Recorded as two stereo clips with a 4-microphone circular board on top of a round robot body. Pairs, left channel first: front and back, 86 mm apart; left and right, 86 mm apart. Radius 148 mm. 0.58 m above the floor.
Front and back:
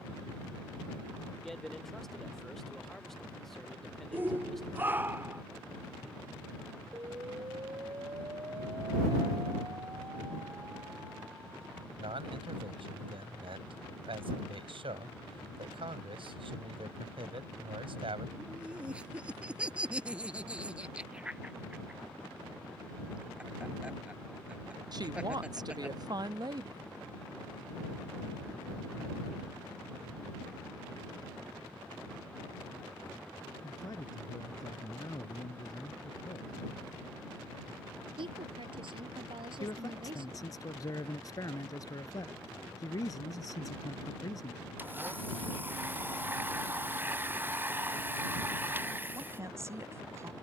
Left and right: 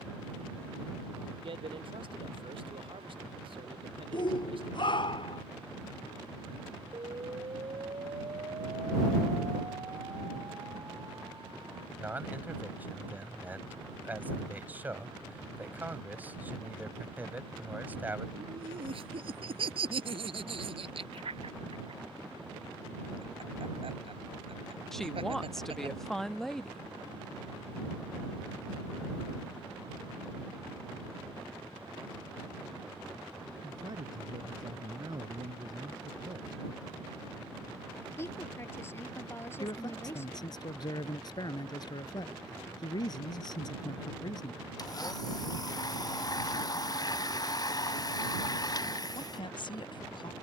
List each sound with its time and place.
1.4 s a man speaking: 85° right
4.1 s a shout: 115° left
6.9 s an explosion: 130° right
12.0 s a man speaking: 160° right
18.4 s laughter: 100° right
24.9 s a woman speaking: 175° left
33.6 s a man speaking: 50° right
38.2 s a woman speaking: 155° left
39.6 s a man speaking: 50° left
44.8 s a blender: 120° left
49.1 s a woman speaking: 120° left